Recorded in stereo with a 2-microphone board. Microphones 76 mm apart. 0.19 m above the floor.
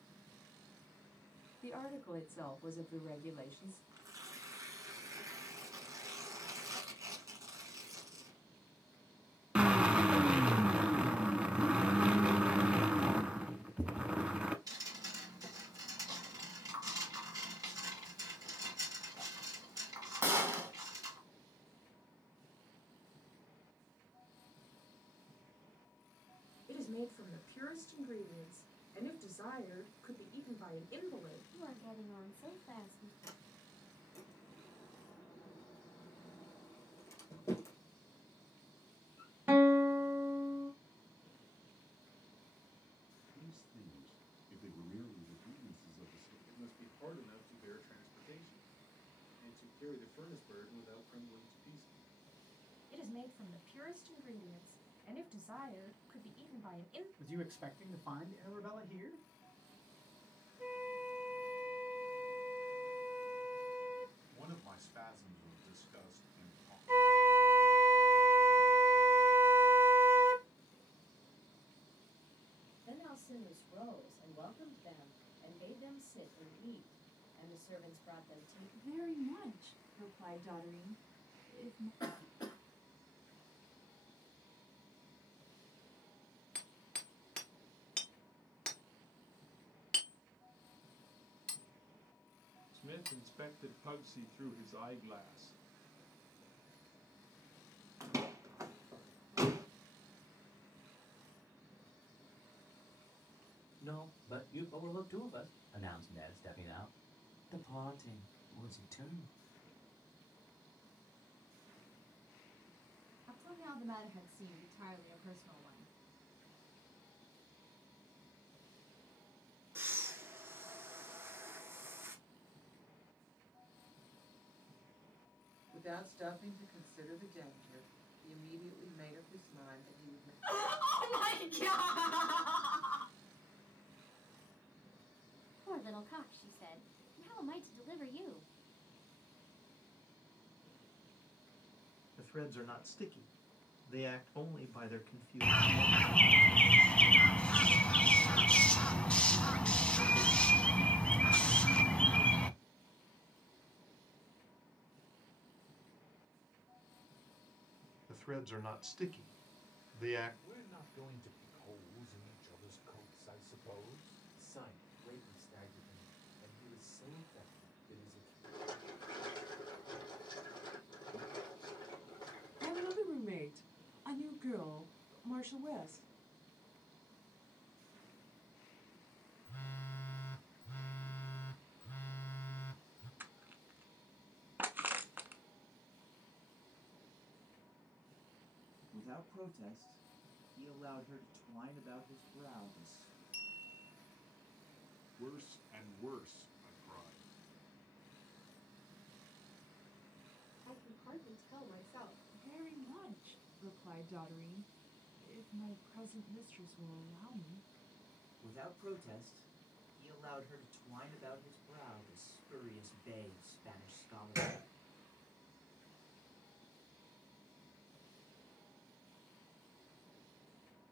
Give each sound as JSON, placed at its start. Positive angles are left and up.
{"t": 1.6, "sound": "a woman speaking", "side_deg": 25, "distance_m": 2.0}
{"t": 3.9, "sound": "tearing paper", "side_deg": -50, "distance_m": 1.0}
{"t": 9.6, "sound": "a drill", "side_deg": -15, "distance_m": 0.6}
{"t": 14.7, "sound": "dripping", "side_deg": -50, "distance_m": 2.5}
{"t": 20.2, "sound": "a gunshot", "side_deg": -35, "distance_m": 1.4}
{"t": 26.7, "sound": "a woman speaking", "side_deg": 35, "distance_m": 3.5}
{"t": 31.5, "sound": "a woman speaking", "side_deg": 20, "distance_m": 1.5}
{"t": 33.2, "sound": "a sliding door", "side_deg": 40, "distance_m": 1.9}
{"t": 39.5, "sound": "a guitar", "side_deg": -25, "distance_m": 1.5}
{"t": 43.3, "sound": "a man speaking", "side_deg": -15, "distance_m": 1.7}
{"t": 46.5, "sound": "a man speaking", "side_deg": 35, "distance_m": 3.5}
{"t": 52.9, "sound": "a woman speaking", "side_deg": -15, "distance_m": 1.5}
{"t": 57.2, "sound": "a man speaking", "side_deg": -20, "distance_m": 1.3}
{"t": 60.6, "sound": "a flute", "side_deg": -25, "distance_m": 1.1}
{"t": 64.3, "sound": "a man speaking", "side_deg": -45, "distance_m": 3.0}
{"t": 66.9, "sound": "a flute", "side_deg": -35, "distance_m": 0.7}
{"t": 72.9, "sound": "a woman speaking", "side_deg": 45, "distance_m": 3.5}
{"t": 78.8, "sound": "a woman speaking", "side_deg": -30, "distance_m": 1.1}
{"t": 82.0, "sound": "a cough", "side_deg": 60, "distance_m": 2.5}
{"t": 86.5, "sound": "hammering", "side_deg": 10, "distance_m": 1.9}
{"t": 92.7, "sound": "a man speaking", "side_deg": -50, "distance_m": 1.6}
{"t": 98.0, "sound": "a door slam", "side_deg": -45, "distance_m": 1.0}
{"t": 103.8, "sound": "a man speaking", "side_deg": 45, "distance_m": 4.0}
{"t": 107.5, "sound": "a woman speaking", "side_deg": 40, "distance_m": 4.0}
{"t": 113.3, "sound": "a woman speaking", "side_deg": -45, "distance_m": 1.6}
{"t": 119.8, "sound": "breathing", "side_deg": -30, "distance_m": 0.8}
{"t": 125.7, "sound": "a woman speaking", "side_deg": -20, "distance_m": 1.5}
{"t": 130.4, "sound": "laughter", "side_deg": 20, "distance_m": 1.5}
{"t": 135.7, "sound": "a woman speaking", "side_deg": 25, "distance_m": 1.0}
{"t": 142.2, "sound": "a man speaking", "side_deg": 30, "distance_m": 2.0}
{"t": 145.4, "sound": "a bird", "side_deg": 15, "distance_m": 0.5}
{"t": 158.1, "sound": "a man speaking", "side_deg": -5, "distance_m": 1.3}
{"t": 160.4, "sound": "a man speaking", "side_deg": 50, "distance_m": 3.5}
{"t": 164.4, "sound": "a man speaking", "side_deg": 40, "distance_m": 3.5}
{"t": 168.4, "sound": "a rattle", "side_deg": 80, "distance_m": 3.5}
{"t": 172.6, "sound": "a woman speaking", "side_deg": -35, "distance_m": 1.3}
{"t": 179.4, "sound": "a phone buzzing", "side_deg": 30, "distance_m": 0.9}
{"t": 183.2, "sound": "crushing", "side_deg": -25, "distance_m": 0.5}
{"t": 188.9, "sound": "a man speaking", "side_deg": -25, "distance_m": 1.9}
{"t": 193.3, "sound": "a clink", "side_deg": -20, "distance_m": 0.7}
{"t": 195.2, "sound": "a man speaking", "side_deg": -20, "distance_m": 1.3}
{"t": 200.7, "sound": "a woman speaking", "side_deg": 65, "distance_m": 3.0}
{"t": 202.3, "sound": "a woman speaking", "side_deg": -20, "distance_m": 1.4}
{"t": 208.4, "sound": "a man speaking", "side_deg": -30, "distance_m": 2.5}
{"t": 214.3, "sound": "a gunshot", "side_deg": -45, "distance_m": 2.0}